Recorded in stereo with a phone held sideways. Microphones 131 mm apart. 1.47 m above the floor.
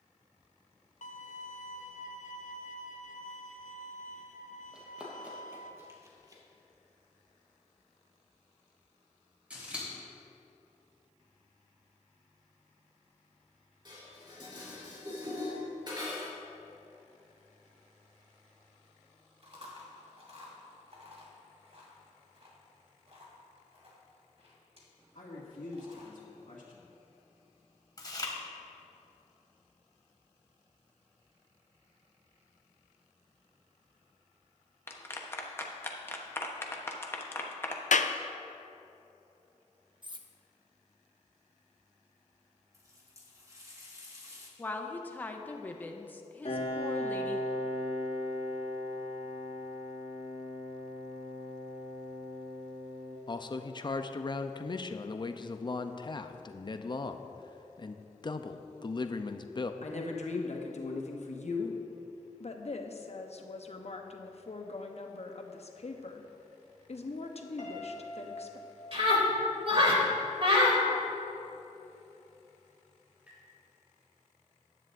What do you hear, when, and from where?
1.0 s a violin: 75° left (ahead or behind), 0.6 m
4.7 s running footsteps: 5° right (ahead or behind), 2.5 m; by 6.4 s 30° right (ahead or behind), 2 m
9.5 s scissors: 10° right (ahead or behind), 3.5 m
13.8 s dishes clattering: 35° right (ahead or behind), 3.5 m
19.4 s chewing: 50° right (ahead or behind), 2.5 m
25.1 s a man speaking: 85° left, 2.0 m
28.0 s chewing: 30° left (ahead or behind), 1.4 m
34.9 s a clap: 15° left (ahead or behind), 0.9 m
37.9 s a clap: 70° left (ahead or behind), 0.5 m
40.0 s cutlery clinking: 40° right (ahead or behind), 0.8 m
42.7 s a running tap: 25° right (ahead or behind), 1.6 m
44.6 s a woman speaking: 15° left (ahead or behind), 0.7 m
46.5 s a piano: 50° left (ahead or behind), 2.5 m
53.3 s a man speaking: 35° left (ahead or behind), 0.5 m
59.8 s a woman speaking: 60° left (ahead or behind), 1.2 m
62.4 s a woman speaking: 55° left (ahead or behind), 0.9 m
67.6 s a piano: 60° left (ahead or behind), 1.8 m
68.9 s a scream: 45° right (ahead or behind), 2.5 m
73.3 s tapping: 10° right (ahead or behind), 4 m